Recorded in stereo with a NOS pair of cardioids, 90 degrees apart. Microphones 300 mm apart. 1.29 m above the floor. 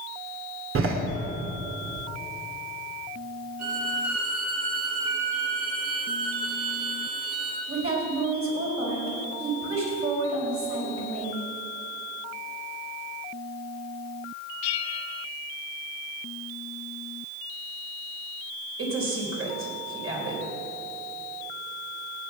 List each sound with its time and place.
0.8 s a door slam: 45° right, 2.5 m
3.6 s a violin: 65° right, 4 m
7.7 s a woman speaking: 50° right, 6 m
14.6 s a bell: 55° left, 1.0 m
18.8 s a woman speaking: 45° right, 5 m